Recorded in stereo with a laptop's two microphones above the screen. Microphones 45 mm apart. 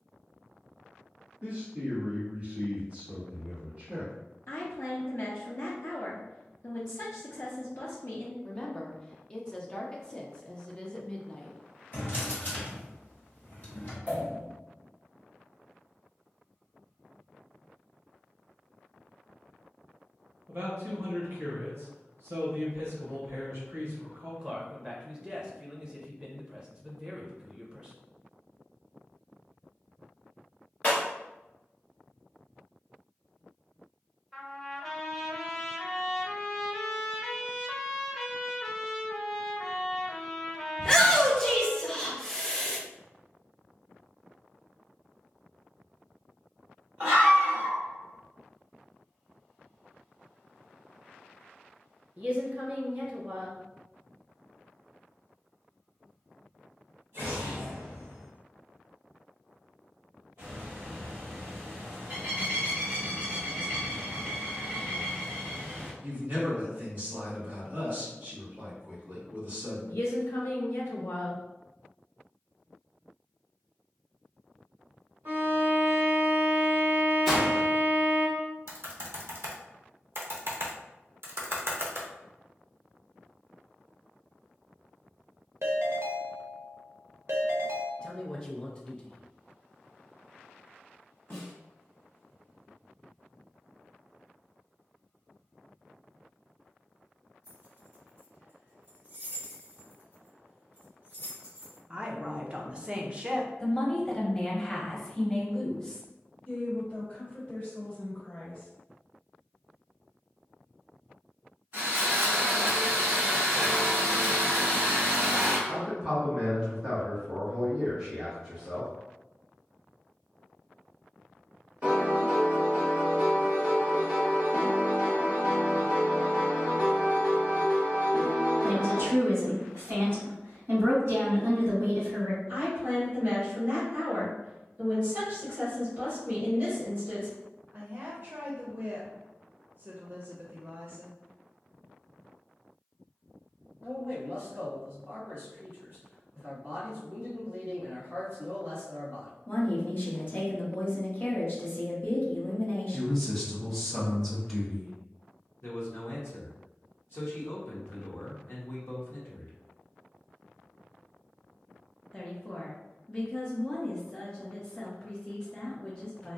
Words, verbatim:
This theory received something of a check. I planned the match from that hour, and with such success has blessed me in... Remember, it's as dark at six as it is at midnight. About two hundred curates, so the Episcopal parish priest recalled. Clark went back to his desk, feeling as if he'd been in the presence of a very peculiar person. He isn't coming yet a while. You've never let things slide about us, she replied quickly, with a sudden... He isn't coming yet a while. Tell me what you want to do to me. I arrived on the same ship. The money that a man has, he may lose. Yea, wilt thou comfort their souls in Christ. How could Papa manage without her for a whole year, she asked herself. It was a truism, a phantom, and broke down under the weight of her. I planned the match from that hour, and when such success has blessed me in this instance... I have tried the whip, said Elizabeth Eliza. No way must go with those barbarous creatures, with our bodies wounded and bleeding, and our hearts no less than our bodies. One evening she had taken the boys in a carriage to see a big illumination. Irresistible summons of duty. There was no answer, so she opened the door, and we both entered. thirty-four. Because one is such of itself precedes that which is by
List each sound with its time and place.
1.4 s a man speaking: 20° right (ahead or behind), 1.9 m
4.5 s a woman speaking: 60° left (ahead or behind), 0.6 m
8.4 s a woman speaking: 20° left (ahead or behind), 0.6 m
11.9 s a drawer: 40° left (ahead or behind), 1.0 m
14.1 s a pop: 40° right (ahead or behind), 2.0 m
20.5 s a man speaking: 60° right (ahead or behind), 1.0 m
24.4 s a man speaking: 20° right (ahead or behind), 0.7 m
30.8 s breaking glass: 35° left (ahead or behind), 0.9 m
34.3 s a trumpet: 5° left (ahead or behind), 0.8 m
40.8 s a shout: 10° left (ahead or behind), 0.9 m
47.0 s a scream: 30° right (ahead or behind), 1.8 m
52.2 s a woman speaking: 35° right (ahead or behind), 0.9 m
57.1 s an explosion: 60° right (ahead or behind), 1.4 m
60.4 s a bird: 40° right (ahead or behind), 1.8 m
66.0 s a man speaking: 35° right (ahead or behind), 1.4 m
69.9 s a woman speaking: 70° left (ahead or behind), 0.8 m
75.2 s a violin: 65° right (ahead or behind), 1.0 m
77.3 s a gunshot: 5° right (ahead or behind), 0.6 m
78.7 s typing on a keyboard: 65° right (ahead or behind), 0.6 m
85.6 s a ringtone: 70° right (ahead or behind), 0.6 m
88.0 s a man speaking: 20° left (ahead or behind), 0.5 m
91.3 s a snare drum: 50° left (ahead or behind), 1.5 m
97.5 s keys jangling: 35° right (ahead or behind), 1.5 m
101.9 s a woman speaking: 25° right (ahead or behind), 0.5 m
103.6 s a woman speaking: 10° left (ahead or behind), 0.9 m
106.5 s a woman speaking: 35° left (ahead or behind), 1.1 m
111.7 s sawing: 50° right (ahead or behind), 1.8 m
115.7 s a man speaking: 5° right (ahead or behind), 0.8 m
121.8 s a piano: 20° right (ahead or behind), 1.0 m
128.6 s a woman speaking: 65° right (ahead or behind), 1.7 m
132.5 s a woman speaking: 30° right (ahead or behind), 1.7 m
137.7 s a woman speaking: 55° right (ahead or behind), 0.5 m
143.8 s a man speaking: 45° right (ahead or behind), 1.6 m
149.5 s a woman speaking: 45° left (ahead or behind), 0.8 m
152.9 s a man speaking: centre (ahead or behind), 1.0 m
155.6 s a man speaking: 55° left (ahead or behind), 0.9 m
162.1 s a woman speaking: 20° left (ahead or behind), 0.6 m